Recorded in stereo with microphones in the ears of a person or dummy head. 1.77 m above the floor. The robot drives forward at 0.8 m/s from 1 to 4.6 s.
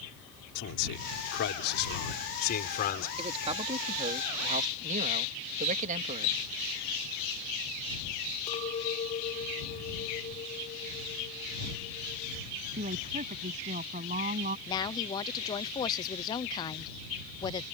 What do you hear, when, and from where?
0.6 s a man speaking: 65° left (ahead or behind); by 3.1 s 50° left (ahead or behind)
3.2 s a man speaking: 30° right (ahead or behind); by 6.4 s 40° right (ahead or behind)
8.5 s a clink: 40° left (ahead or behind)
12.8 s a woman speaking: 40° right (ahead or behind)
14.7 s a woman speaking: 25° left (ahead or behind)